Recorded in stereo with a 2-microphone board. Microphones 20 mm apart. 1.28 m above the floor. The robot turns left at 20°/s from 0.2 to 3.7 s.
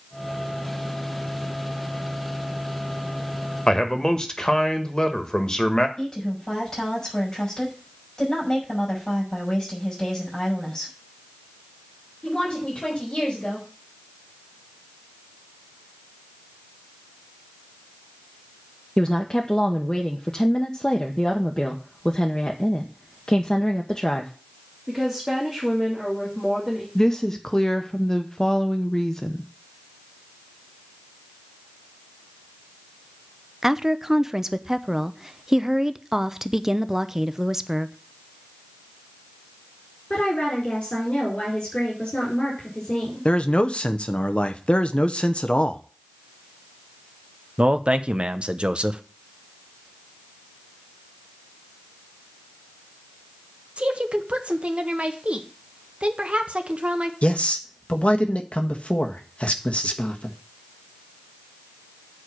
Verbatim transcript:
I have a most kind letter from Sir Ma- He to whom five talents were entrusted did not make them other five by wasting his days in idleness. He wanted me twenty years ago. He was not kept long in waiting, for ten minutes later the automobile, with Henriette in it, came thundering up the drive. Because Spanish women are worth more than... This is clear from the following reason. After a conference with Pepperell, he hurried off to begin the blockade of Louisbourg. But I rather guess I know why his grave was not marked with his name. There is no sense in our life. There is no sense at all. "Oh, thank you, ma'am," said Joseph. See if you can put something under my feet. Then perhaps I can draw my... Yes, but why didn't it come before? Asked Missus Boffin.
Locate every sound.
3.7 s a man speaking: 35° left (ahead or behind), 1.5 m
6.0 s a woman speaking: 25° left (ahead or behind), 5.5 m
12.2 s a woman speaking: 40° left (ahead or behind), 4.5 m
19.0 s a woman speaking: 30° left (ahead or behind), 1.0 m
24.9 s a woman speaking: centre (ahead or behind), 2.5 m
26.9 s a woman speaking: 25° left (ahead or behind), 0.8 m
33.6 s a woman speaking: 20° right (ahead or behind), 0.6 m
40.1 s a woman speaking: 60° left (ahead or behind), 4.5 m
43.2 s a man speaking: 60° left (ahead or behind), 0.9 m
47.6 s a man speaking: 65° right (ahead or behind), 0.8 m
53.8 s a woman speaking: 75° right (ahead or behind), 1.4 m
57.2 s a man speaking: 85° left, 1.3 m